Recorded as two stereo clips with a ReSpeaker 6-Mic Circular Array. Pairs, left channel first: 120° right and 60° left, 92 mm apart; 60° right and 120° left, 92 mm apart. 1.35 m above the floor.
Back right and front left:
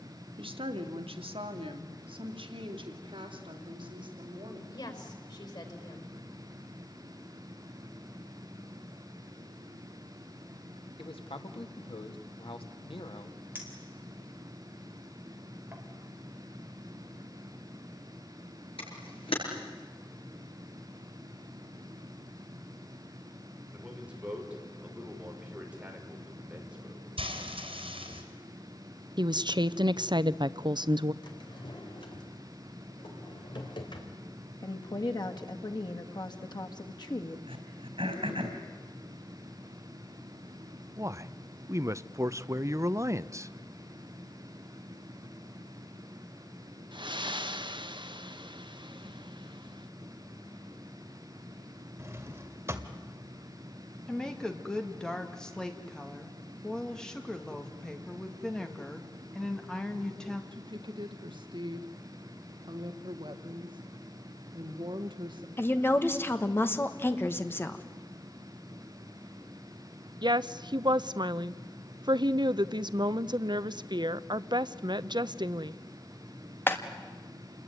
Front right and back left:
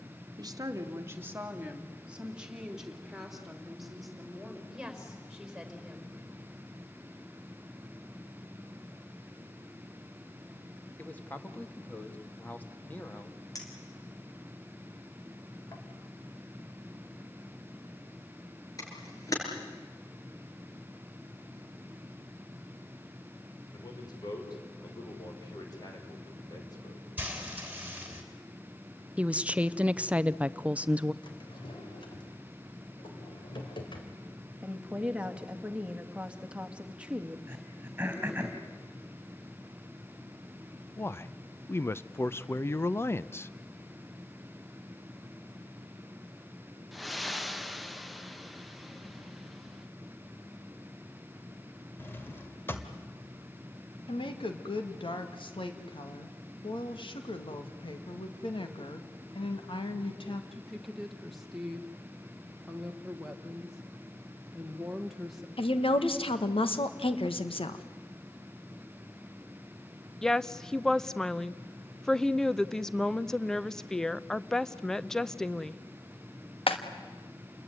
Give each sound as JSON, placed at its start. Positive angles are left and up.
{"t": 0.4, "sound": "a woman speaking", "azimuth_deg": 75, "distance_m": 1.4}
{"t": 4.7, "sound": "a woman speaking", "azimuth_deg": -150, "distance_m": 4.5}
{"t": 11.0, "sound": "a man speaking", "azimuth_deg": -130, "distance_m": 2.0}
{"t": 13.6, "sound": "a clink", "azimuth_deg": -10, "distance_m": 4.0}
{"t": 18.8, "sound": "a camera shutter", "azimuth_deg": -110, "distance_m": 7.0}
{"t": 23.7, "sound": "a man speaking", "azimuth_deg": -20, "distance_m": 5.0}
{"t": 27.2, "sound": "frying", "azimuth_deg": 45, "distance_m": 3.5}
{"t": 29.2, "sound": "a woman speaking", "azimuth_deg": 50, "distance_m": 0.6}
{"t": 31.2, "sound": "a drawer", "azimuth_deg": -90, "distance_m": 3.5}
{"t": 34.6, "sound": "a woman speaking", "azimuth_deg": -160, "distance_m": 1.8}
{"t": 37.5, "sound": "throat clearing", "azimuth_deg": 50, "distance_m": 4.0}
{"t": 41.0, "sound": "a man speaking", "azimuth_deg": 5, "distance_m": 0.6}
{"t": 46.9, "sound": "breathing", "azimuth_deg": 30, "distance_m": 1.0}
{"t": 52.0, "sound": "a drawer", "azimuth_deg": 0, "distance_m": 1.7}
{"t": 54.1, "sound": "a woman speaking", "azimuth_deg": -40, "distance_m": 2.5}
{"t": 60.5, "sound": "a woman speaking", "azimuth_deg": 30, "distance_m": 1.8}
{"t": 65.6, "sound": "a woman speaking", "azimuth_deg": -55, "distance_m": 1.5}
{"t": 70.2, "sound": "a woman speaking", "azimuth_deg": 25, "distance_m": 0.7}
{"t": 76.7, "sound": "a clap", "azimuth_deg": -55, "distance_m": 1.6}